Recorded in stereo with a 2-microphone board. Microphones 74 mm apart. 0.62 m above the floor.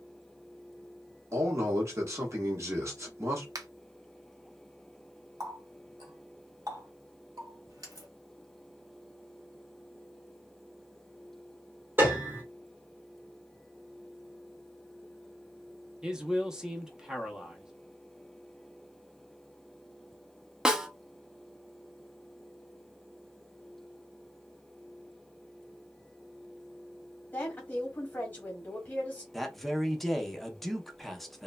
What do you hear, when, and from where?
1.3 s a man speaking: 40° right (ahead or behind), 1.2 m
3.5 s a finger snap: 50° right (ahead or behind), 0.5 m
5.4 s a running tap: 55° right (ahead or behind), 1.4 m
12.0 s a piano: 25° right (ahead or behind), 0.9 m
16.0 s a man speaking: 10° right (ahead or behind), 0.6 m
20.6 s a snare drum: 10° right (ahead or behind), 0.6 m
27.3 s a woman speaking: 25° left (ahead or behind), 1.2 m
29.3 s a man speaking: 5° left (ahead or behind), 0.6 m